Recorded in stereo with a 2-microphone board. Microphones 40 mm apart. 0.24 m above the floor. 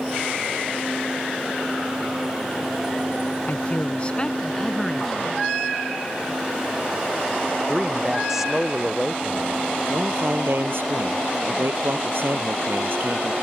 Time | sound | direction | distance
3.5 | a man speaking | 40° left (ahead or behind) | ?
7.7 | a man speaking | 10° right (ahead or behind) | ?
9.9 | a man speaking | 65° right (ahead or behind) | ?